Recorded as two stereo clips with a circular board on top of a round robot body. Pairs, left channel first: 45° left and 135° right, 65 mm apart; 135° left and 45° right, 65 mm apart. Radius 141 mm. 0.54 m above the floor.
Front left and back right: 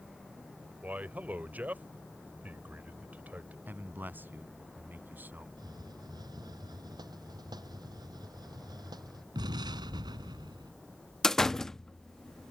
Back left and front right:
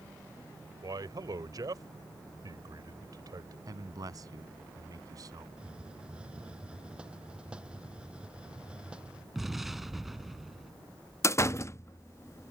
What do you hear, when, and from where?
0.8 s a man speaking: 70° right
3.7 s a man speaking: 75° right
5.6 s a hiss: 120° right
9.3 s an explosion: 135° right
11.2 s a door slam: 125° left